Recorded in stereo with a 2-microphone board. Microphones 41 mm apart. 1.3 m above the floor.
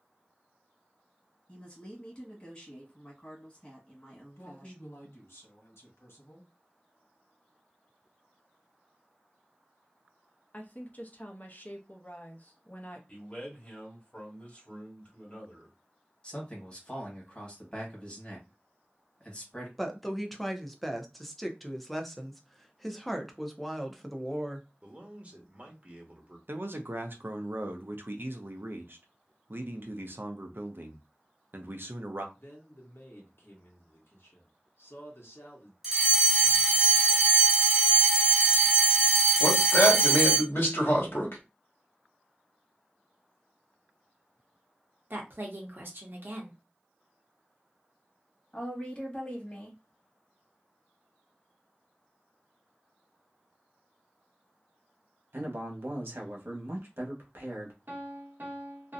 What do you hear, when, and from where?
1.5 s a woman speaking: 25° left (ahead or behind), 1.5 m
4.4 s a man speaking: 85° left, 1.3 m
10.5 s a woman speaking: 45° left (ahead or behind), 0.6 m
13.1 s a man speaking: 30° left (ahead or behind), 1.3 m
16.2 s a man speaking: 25° left (ahead or behind), 1.3 m
19.8 s a woman speaking: 5° left (ahead or behind), 0.5 m
24.8 s a man speaking: 35° right (ahead or behind), 0.9 m
26.5 s a man speaking: 60° right (ahead or behind), 0.5 m
32.4 s a man speaking: 80° left, 0.8 m
35.8 s a fire alarm: 5° right (ahead or behind), 1.0 m
39.4 s a man speaking: 70° left (ahead or behind), 1.2 m
45.1 s a woman speaking: 55° right (ahead or behind), 0.8 m
48.5 s a woman speaking: 25° left (ahead or behind), 1.3 m
55.3 s a man speaking: 65° right (ahead or behind), 1.0 m
57.9 s a piano: 55° right (ahead or behind), 0.8 m